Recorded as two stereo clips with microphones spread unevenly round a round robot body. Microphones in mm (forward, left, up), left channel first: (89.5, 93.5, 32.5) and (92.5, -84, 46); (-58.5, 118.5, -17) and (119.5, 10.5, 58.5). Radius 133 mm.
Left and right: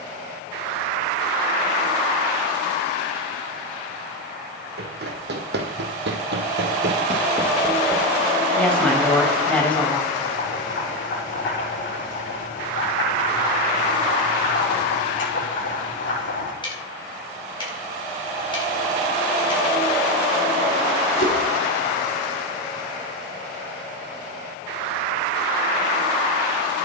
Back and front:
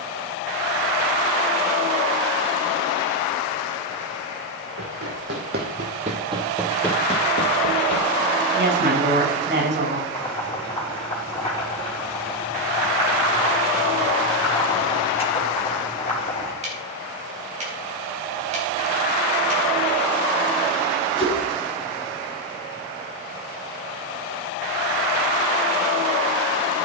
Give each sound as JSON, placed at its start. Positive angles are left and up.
{"t": 4.8, "sound": "running footsteps", "azimuth_deg": -65, "distance_m": 3.5}
{"t": 8.5, "sound": "a woman speaking", "azimuth_deg": 10, "distance_m": 4.5}
{"t": 10.1, "sound": "boiling", "azimuth_deg": 85, "distance_m": 7.0}
{"t": 16.6, "sound": "ticking", "azimuth_deg": 25, "distance_m": 7.5}
{"t": 21.2, "sound": "a whoosh", "azimuth_deg": 40, "distance_m": 7.5}